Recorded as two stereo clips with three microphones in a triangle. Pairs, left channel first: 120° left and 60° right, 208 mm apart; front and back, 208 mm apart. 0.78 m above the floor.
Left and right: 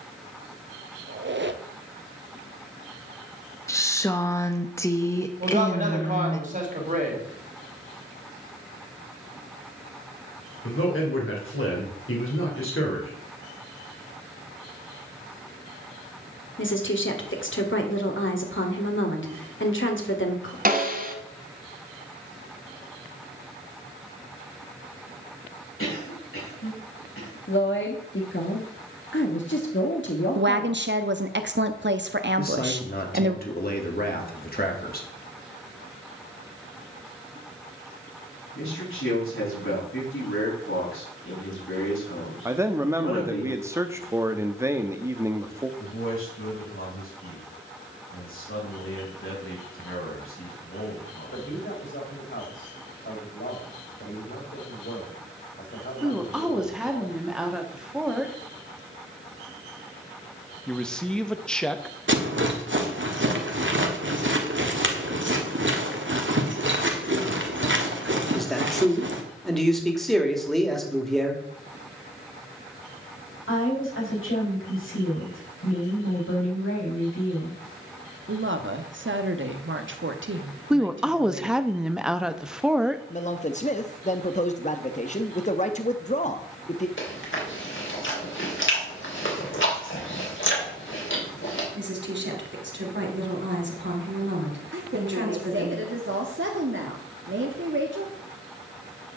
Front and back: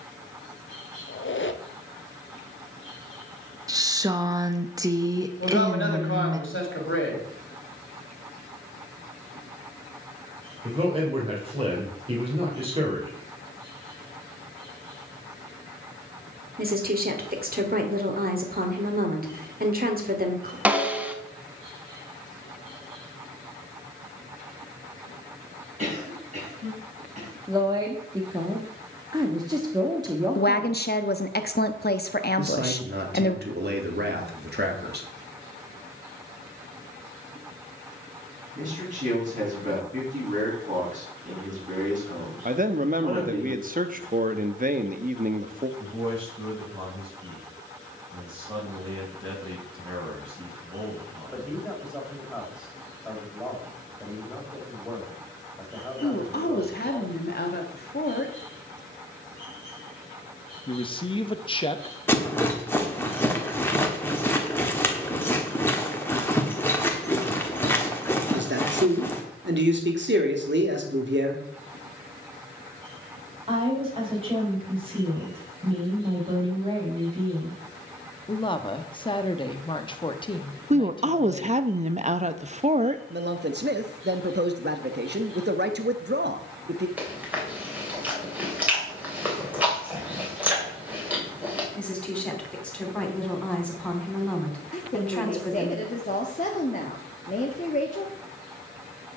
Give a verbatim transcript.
Shanti. We'll have another card that says Cabrid. But though Edward had fled, he was not discouraged. Missus Touchette fixed her bright little eyes upon him a moment, and transferred them... Lloyd, you come. I was just going to your... The wagon shed was an excellent place for ambush. The sight did not tend the... to allay the wrath of the trackers. Mister Shields has about fifty rare clocks in his various homes. I then remembered that we had searched for it in vain the evening before. The boy stood upon his feet, and suddenly a deadly terror seized hold upon him. But he that was up in the house, I was wrong, and he did not get the word. We were always having him out at the fort. You receive a check. Is that true? And do you speak seriously? asked Bouvier. Eyes as a gem concealed, me my burning ray revealed. Lava, Saturday, March fourteenth. We were always having them out at the fort. Melanchthon Smith then proposed ratification with the right to withdraw. With the... Missus Touchette fixed her bright little eyes upon him a moment, and transferred them. It is all settled now. Mayn't we, Rachel?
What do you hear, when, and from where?
1.1 s a squeak: 25° right, 0.7 m
3.7 s a woman speaking: 160° left, 0.7 m
5.4 s a man speaking: 10° right, 3 m
10.6 s a man speaking: 120° left, 3 m
16.6 s a woman speaking: 140° left, 2 m
20.6 s a snare drum: 100° right, 1.1 m
25.8 s a cough: 125° left, 6 m
27.5 s a woman speaking: 110° left, 1.3 m
30.4 s a woman speaking: 35° right, 0.9 m
32.4 s a man speaking: 155° left, 1.8 m
38.5 s a man speaking: 130° left, 6 m
42.5 s a man speaking: 135° right, 1.0 m
45.8 s a man speaking: 115° left, 5 m
51.3 s a man speaking: 95° left, 4 m
56.0 s a woman speaking: 25° left, 1.7 m
60.7 s a man speaking: 35° left, 0.8 m
62.1 s a rattle: 80° right, 1.5 m
68.3 s a man speaking: 150° right, 2.0 m
73.5 s a woman speaking: 115° left, 4 m
78.3 s a woman speaking: 65° right, 0.9 m
80.7 s a woman speaking: 145° right, 0.6 m
83.1 s a man speaking: 165° left, 0.8 m
87.0 s chewing: 95° left, 3 m
91.8 s a woman speaking: 85° right, 2.5 m
94.7 s a woman speaking: 50° right, 1.4 m